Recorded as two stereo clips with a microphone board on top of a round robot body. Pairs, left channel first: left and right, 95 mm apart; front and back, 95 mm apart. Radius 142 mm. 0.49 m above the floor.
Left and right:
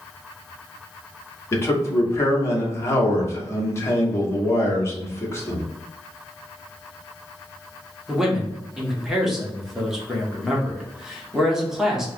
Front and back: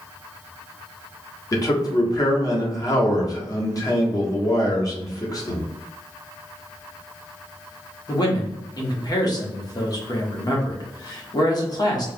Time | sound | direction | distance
1.5 | a man speaking | 35° left | 1.6 m
8.1 | a man speaking | 5° right | 1.5 m